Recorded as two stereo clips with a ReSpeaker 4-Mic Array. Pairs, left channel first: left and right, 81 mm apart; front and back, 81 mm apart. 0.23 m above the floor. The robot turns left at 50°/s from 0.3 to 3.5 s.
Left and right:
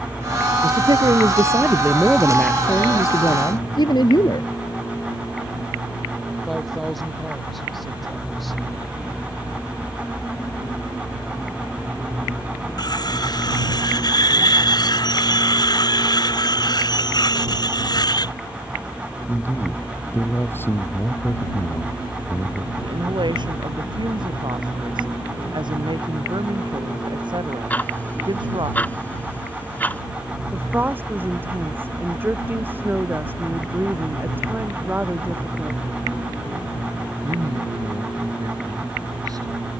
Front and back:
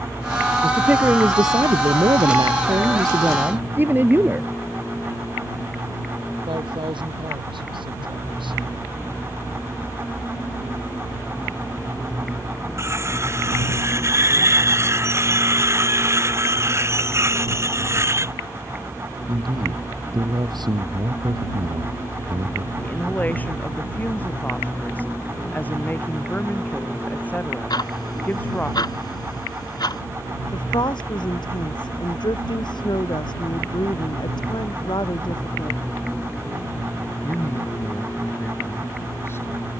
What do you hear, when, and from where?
0.6 s a man speaking: 100° right; by 4.5 s 115° left
6.5 s a man speaking: straight behind
12.8 s cutlery clinking: 125° left
19.3 s a man speaking: 155° left
22.8 s a woman speaking: 70° right
27.7 s ticking: 20° left
30.5 s a woman speaking: 25° right
37.2 s a man speaking: 55° right